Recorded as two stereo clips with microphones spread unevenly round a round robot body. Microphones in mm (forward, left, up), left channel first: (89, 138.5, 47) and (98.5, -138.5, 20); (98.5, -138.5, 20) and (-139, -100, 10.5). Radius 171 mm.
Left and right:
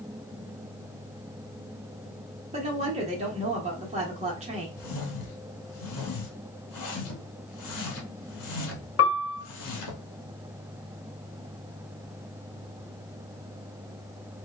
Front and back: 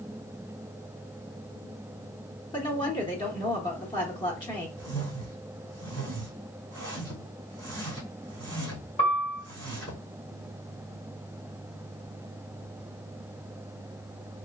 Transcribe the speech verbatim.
But no wonder they don't know about the five o'clock train.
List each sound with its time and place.
2.5 s a woman speaking: 65° right, 0.9 m
4.8 s a whoosh: 90° left, 2 m
9.0 s a piano: 60° left, 1.2 m